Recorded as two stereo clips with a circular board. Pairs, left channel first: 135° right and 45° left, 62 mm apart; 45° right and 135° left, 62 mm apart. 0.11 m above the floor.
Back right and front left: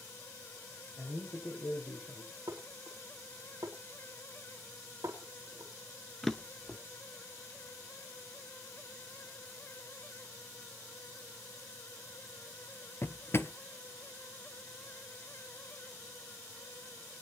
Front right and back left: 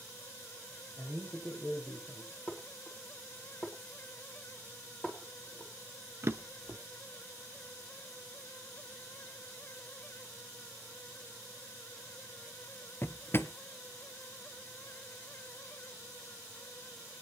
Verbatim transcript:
I need to get rid of these ones.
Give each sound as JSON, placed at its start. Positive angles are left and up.
{"t": 1.0, "sound": "a man speaking", "azimuth_deg": -115, "distance_m": 4.5}
{"t": 2.5, "sound": "dishes clattering", "azimuth_deg": 15, "distance_m": 2.5}
{"t": 6.2, "sound": "a drawer", "azimuth_deg": 145, "distance_m": 0.7}
{"t": 13.0, "sound": "a drawer", "azimuth_deg": -90, "distance_m": 0.5}